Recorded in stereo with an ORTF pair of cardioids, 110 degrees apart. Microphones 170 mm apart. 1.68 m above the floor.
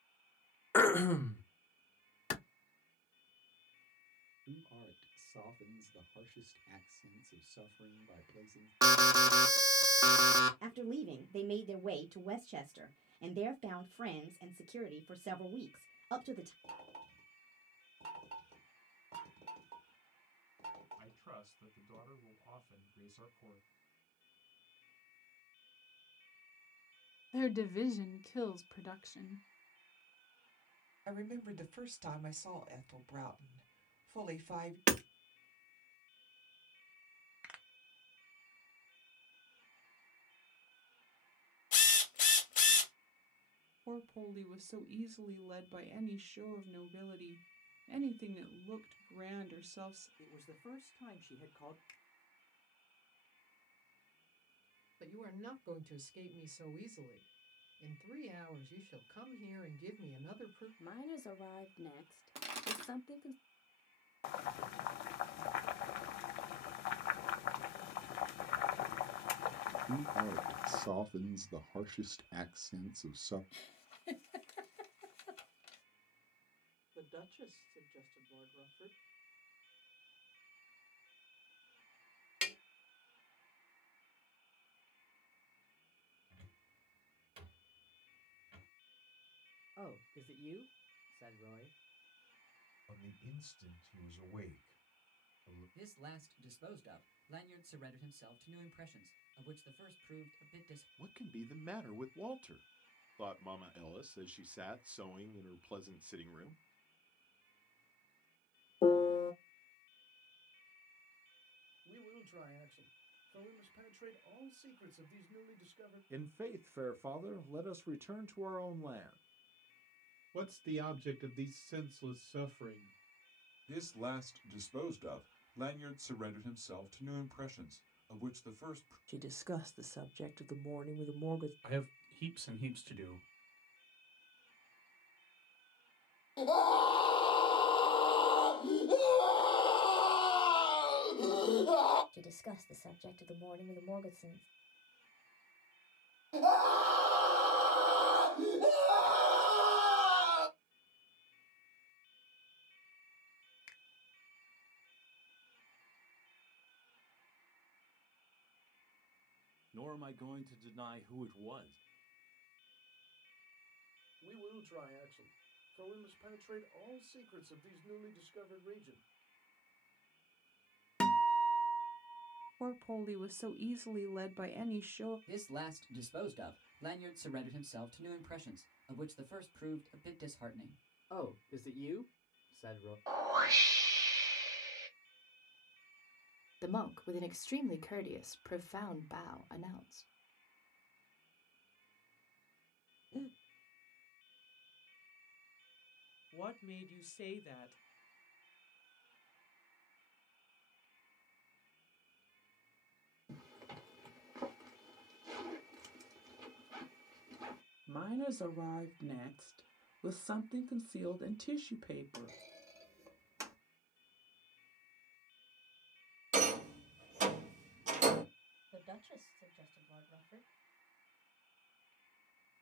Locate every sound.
0.7 s throat clearing: 10° left, 0.6 m
2.3 s a clap: 45° left, 0.9 m
4.5 s a man speaking: 70° right, 0.9 m
8.8 s an alarm: 20° right, 0.8 m
10.6 s a woman speaking: 45° right, 0.7 m
16.6 s knocking: 35° right, 1.4 m
21.0 s a man speaking: 30° right, 1.6 m
27.3 s a woman speaking: 20° left, 0.5 m
31.1 s a woman speaking: 50° right, 1.2 m
34.9 s hammering: 50° right, 0.8 m
37.4 s a pop: 5° right, 0.6 m
41.7 s a drill: 50° left, 0.7 m
43.9 s a woman speaking: 40° right, 0.8 m
50.2 s a man speaking: 15° left, 0.7 m
51.9 s a finger snap: 30° left, 0.9 m
55.0 s a woman speaking: 55° right, 1.1 m
60.8 s a woman speaking: 25° left, 0.6 m
62.4 s a pop: 40° right, 1.0 m
64.2 s boiling: 70° left, 0.5 m
69.9 s a man speaking: 25° right, 0.6 m
73.5 s a giggle: 40° left, 0.9 m
77.0 s a woman speaking: 35° right, 1.2 m
82.4 s tapping: 5° right, 1.0 m
86.3 s a cupboard door: 35° right, 1.5 m
89.8 s a man speaking: 15° right, 0.5 m
92.9 s a man speaking: 5° left, 1.0 m
95.8 s a man speaking: 70° right, 1.2 m
101.0 s a man speaking: 5° right, 0.6 m
108.8 s a piano: 30° left, 0.6 m
111.8 s a man speaking: 45° right, 1.2 m
116.1 s a man speaking: 15° right, 0.6 m
120.3 s a man speaking: 55° right, 0.9 m
123.7 s a man speaking: 20° right, 1.2 m
129.1 s a woman speaking: 15° right, 0.6 m
131.6 s a man speaking: 70° right, 1.1 m
136.4 s a scream: 30° left, 0.7 m
142.1 s a woman speaking: 20° left, 1.0 m
146.3 s a scream: 45° right, 1.3 m
153.7 s a finger snap: 65° left, 0.7 m
159.7 s a man speaking: 25° right, 0.6 m
164.2 s a man speaking: 35° right, 1.3 m
171.0 s a guitar: 5° left, 0.6 m
172.6 s a woman speaking: 15° right, 0.6 m
175.3 s a man speaking: 25° right, 1.4 m
181.1 s a man speaking: 20° left, 0.8 m
183.1 s a whoosh: 20° right, 0.8 m
186.6 s a woman speaking: 20° left, 0.7 m
193.1 s breathing: 20° left, 0.9 m
196.3 s a woman speaking: 50° left, 0.6 m
203.3 s a zipper: 20° right, 1.1 m
207.9 s a woman speaking: 25° right, 0.8 m
212.1 s a clunk: 20° right, 0.7 m
216.3 s a rattle: 45° right, 0.9 m
218.7 s a woman speaking: 30° right, 1.5 m